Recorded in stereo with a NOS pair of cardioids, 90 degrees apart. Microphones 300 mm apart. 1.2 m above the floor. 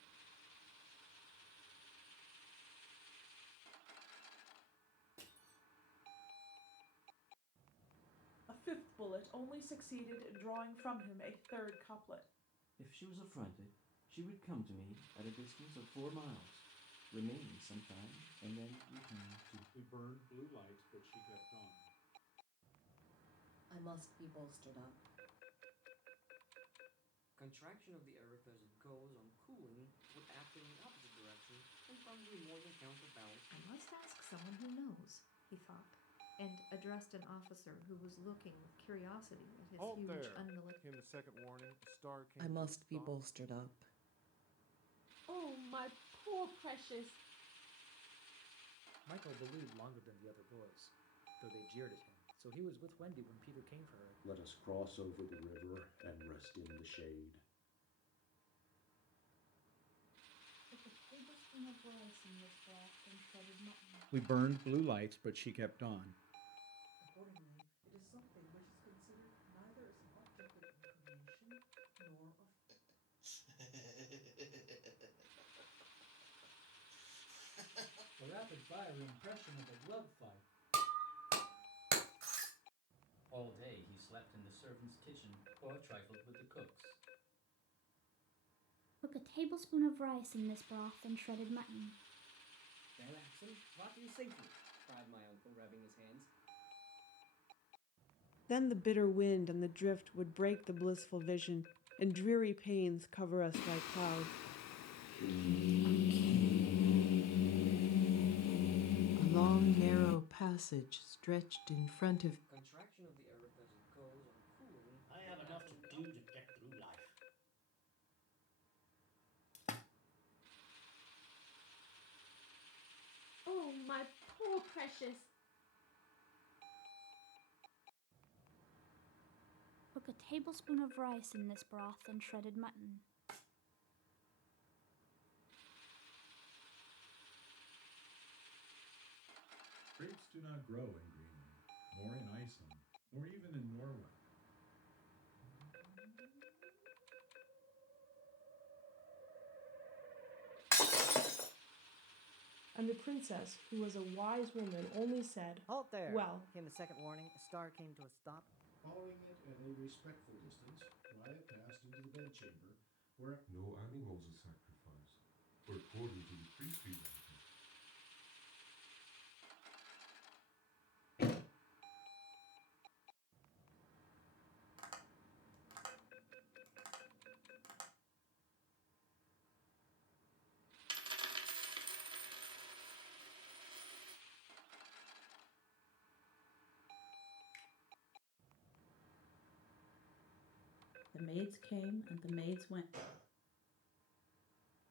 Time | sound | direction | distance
5.2 | crushing | 10° right | 3.5 m
8.5 | a woman speaking | 5° left | 3 m
12.8 | a man speaking | 5° right | 2.0 m
19.7 | a man speaking | 20° left | 3 m
23.7 | a woman speaking | 15° right | 2.5 m
27.4 | a man speaking | 5° right | 3.5 m
33.5 | a woman speaking | 60° left | 1.6 m
39.8 | a man speaking | 10° right | 0.9 m
42.4 | a woman speaking | 30° right | 0.9 m
45.3 | a woman speaking | 15° right | 1.0 m
49.1 | a man speaking | 60° right | 1.1 m
54.2 | a man speaking | 40° left | 2.5 m
60.7 | a woman speaking | 15° right | 4.5 m
64.1 | a man speaking | 35° right | 0.6 m
67.0 | a woman speaking | 50° right | 2.5 m
72.7 | laughter | 20° right | 4 m
78.2 | a man speaking | 45° right | 4.5 m
80.7 | breaking glass | 50° right | 3 m
83.3 | a man speaking | 10° right | 5.5 m
89.0 | a woman speaking | 35° right | 0.8 m
93.0 | a man speaking | 30° right | 2 m
98.5 | a woman speaking | 25° left | 0.6 m
103.5 | singing | 65° left | 0.6 m
109.2 | a woman speaking | 65° left | 0.8 m
112.5 | a man speaking | 15° right | 4.5 m
115.1 | a man speaking | 25° right | 4 m
119.5 | a splash | 25° left | 1.3 m
123.5 | a woman speaking | 45° left | 1.0 m
129.9 | a woman speaking | 70° right | 0.5 m
133.3 | a drawer | 70° right | 1.6 m
140.0 | a man speaking | 55° right | 3.5 m
145.4 | a whoosh | 40° right | 4 m
150.7 | breaking glass | 10° left | 1.9 m
152.8 | a woman speaking | 25° right | 1.1 m
155.7 | a man speaking | 10° right | 0.7 m
158.8 | a man speaking | 40° right | 4 m
163.5 | a man speaking | 40° right | 5 m
166.6 | a dropped coin | 30° left | 2 m
171.2 | a thud | 35° left | 1.5 m
174.8 | tapping | 15° right | 2.0 m
180.9 | a dropped coin | 20° right | 1.4 m
187.5 | a finger snap | 35° left | 3 m
191.1 | a woman speaking | 40° left | 1.4 m
192.9 | a gunshot | 25° right | 3 m